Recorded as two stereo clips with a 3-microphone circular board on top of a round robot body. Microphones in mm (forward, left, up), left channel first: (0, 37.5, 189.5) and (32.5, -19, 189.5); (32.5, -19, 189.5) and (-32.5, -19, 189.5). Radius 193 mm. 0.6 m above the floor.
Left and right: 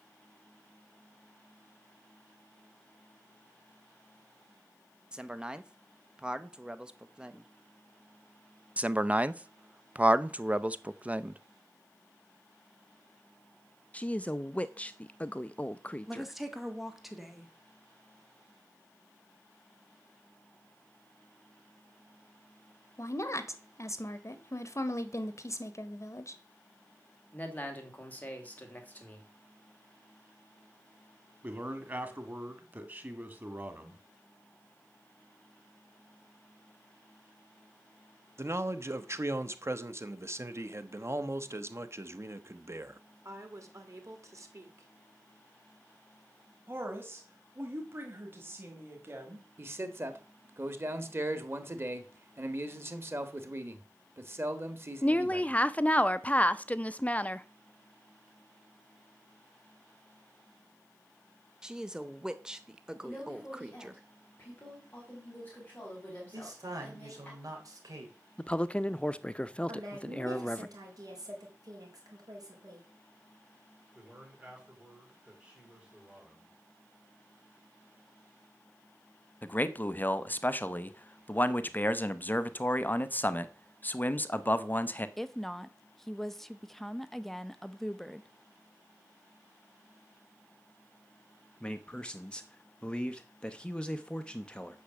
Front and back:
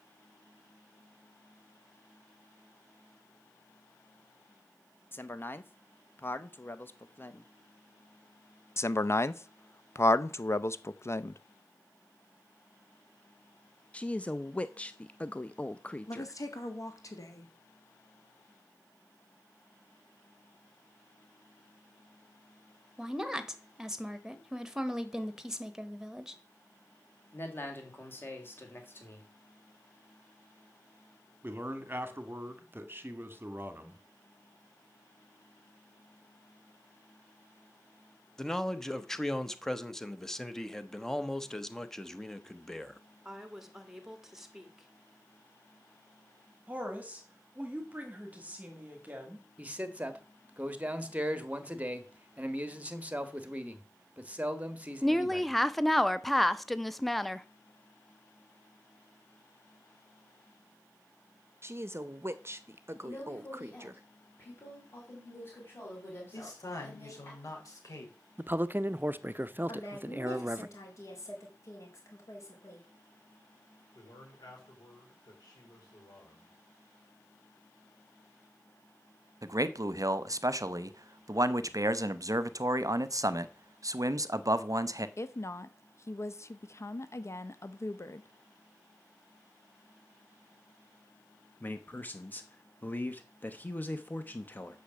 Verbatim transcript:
December ninth, pardon to rebels proclaimed. December ninth, pardon to rebels proclaimed. She is a witch, the ugly old creature. Let us take our walk today. Why not? Asked Margaret, who had formerly been the peacemaker of the village. Ned Land and Conseil stood next to me. We learned afterward that she was the Rodham. The knowledge of Trion's presence in the vicinity had been almost as much as Rena could bear. I was unable to speak. Horace, will you bring her to see me again? He sits up, goes downstairs once a day, and amuses himself with reading, but seldom sees Nearly anybody. Half an hour passed in this manner. She is a witch, the ugly no old creature. People often lose control over themselves. This time you shall not escape. The publican and horsebreaker felt it with an air of reverence. Idea, said the Phoenix complacently. We learned afterward that she was the Rodham. The Great Blue Hill, especially, the one which bears an observatory on its summit, swims above one's head. If not, he was to become again a bluebird. Many persons believed that he was a fortune teller,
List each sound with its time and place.
5.1 s a man speaking: 5° left, 1.2 m
8.8 s a man speaking: straight ahead, 0.8 m
13.9 s a woman speaking: 60° left, 0.6 m
16.1 s a woman speaking: 25° left, 2 m
23.0 s a woman speaking: 100° left, 1.4 m
27.3 s a man speaking: 55° left, 2.5 m
31.4 s a man speaking: 120° right, 1.7 m
38.4 s a man speaking: 80° right, 1.2 m
43.2 s a woman speaking: 95° right, 2 m
46.7 s a woman speaking: 115° right, 1.8 m
49.6 s a man speaking: 110° right, 1.5 m
55.0 s a woman speaking: 85° left, 0.8 m
61.6 s a woman speaking: 135° right, 0.9 m
63.0 s a woman speaking: 55° left, 4.5 m
66.3 s a man speaking: 30° right, 4 m
68.4 s a man speaking: 175° left, 0.7 m
69.7 s a woman speaking: 35° right, 4.5 m
73.9 s a man speaking: 15° left, 5 m
79.4 s a man speaking: 175° left, 0.9 m
85.2 s a woman speaking: 35° left, 0.8 m
91.6 s a man speaking: 50° left, 1.1 m